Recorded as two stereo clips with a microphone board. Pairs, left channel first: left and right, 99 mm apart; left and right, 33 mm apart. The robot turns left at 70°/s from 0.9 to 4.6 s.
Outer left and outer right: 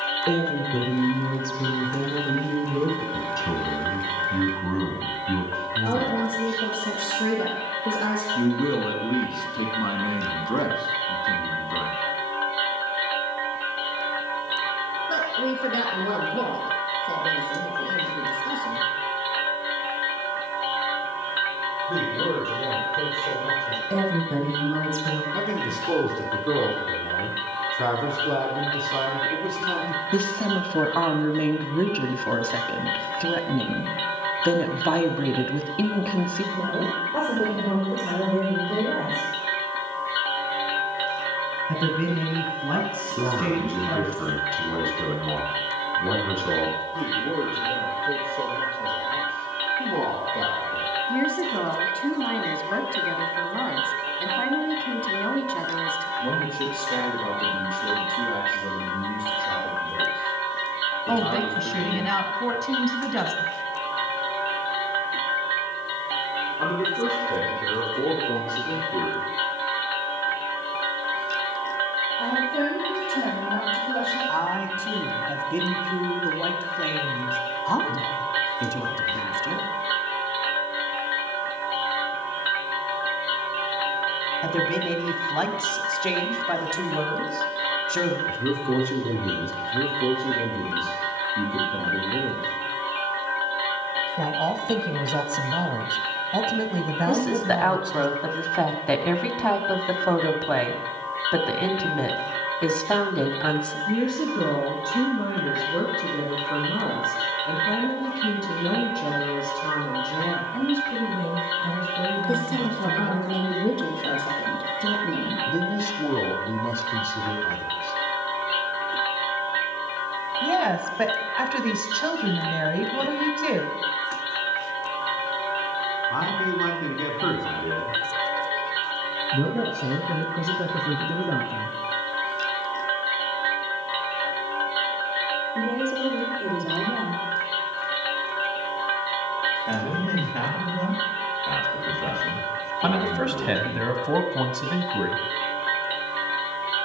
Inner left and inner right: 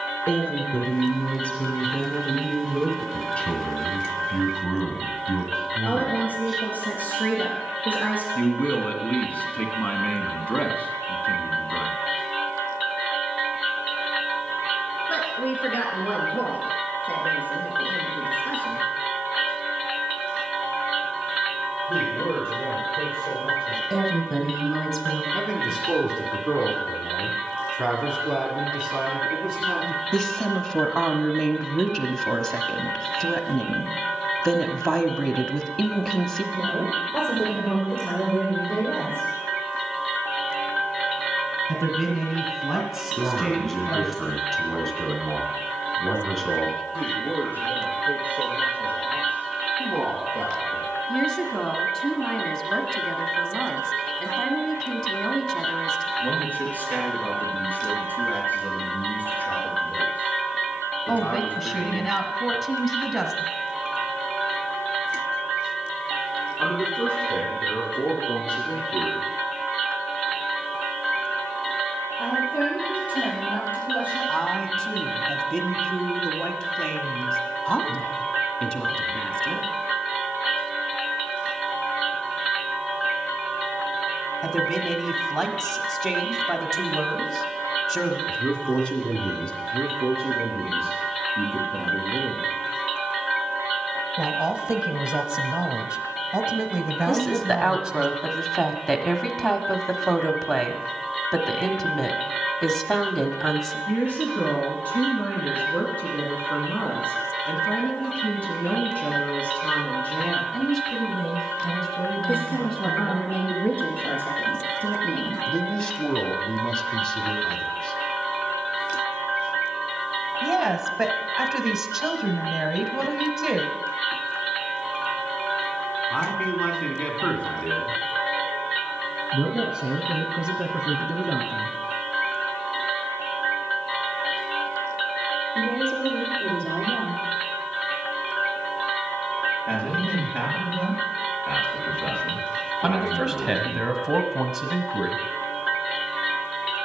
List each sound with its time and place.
0.3 s a woman speaking: 85° left, 1.7 m; by 3.0 s 65° right, 1.7 m
3.1 s a man speaking: 115° left, 2.0 m; by 6.7 s 15° left, 2.0 m
5.8 s a woman speaking: 65° left (ahead or behind), 3.5 m
8.3 s a man speaking: 50° left (ahead or behind), 1.9 m
15.1 s a woman speaking: 55° left (ahead or behind), 3 m
21.9 s a man speaking: 40° left (ahead or behind), 6.5 m
23.9 s a woman speaking: 15° left (ahead or behind), 1.8 m
25.3 s a man speaking: 10° left (ahead or behind), 2 m
30.1 s a woman speaking: 15° left (ahead or behind), 1.0 m
36.5 s a woman speaking: 35° left (ahead or behind), 4.5 m
41.7 s a man speaking: 10° left (ahead or behind), 1.9 m
43.2 s a man speaking: 15° left (ahead or behind), 3 m
46.9 s a man speaking: 70° left (ahead or behind), 4 m
51.1 s a woman speaking: 15° left (ahead or behind), 1.3 m
56.2 s a man speaking: 60° left (ahead or behind), 3 m
61.1 s a woman speaking: 5° left (ahead or behind), 1.3 m
66.6 s a man speaking: 55° left (ahead or behind), 7.5 m
72.2 s a woman speaking: 65° left (ahead or behind), 6 m
74.3 s a man speaking: 25° left (ahead or behind), 1.3 m
77.7 s a woman speaking: 30° left (ahead or behind), 1.2 m
84.4 s a man speaking: 10° left (ahead or behind), 1.3 m
88.3 s a man speaking: 25° left (ahead or behind), 2.5 m
89.6 s a man speaking: 35° left (ahead or behind), 3 m
94.2 s a man speaking: 15° right (ahead or behind), 1.0 m
97.1 s a woman speaking: 10° left (ahead or behind), 0.9 m
103.9 s a woman speaking: 50° left (ahead or behind), 2.5 m
110.5 s a woman speaking: 15° left (ahead or behind), 2 m
112.3 s a woman speaking: 50° left (ahead or behind), 3.5 m
115.5 s a man speaking: 25° left (ahead or behind), 1.1 m
120.4 s a woman speaking: 10° right (ahead or behind), 1.0 m
126.1 s a man speaking: 40° left (ahead or behind), 1.7 m
129.3 s a man speaking: 25° right (ahead or behind), 2 m
135.6 s a woman speaking: 30° left (ahead or behind), 4.5 m
139.7 s a man speaking: 35° left (ahead or behind), 4 m
142.8 s a man speaking: 10° right (ahead or behind), 1.2 m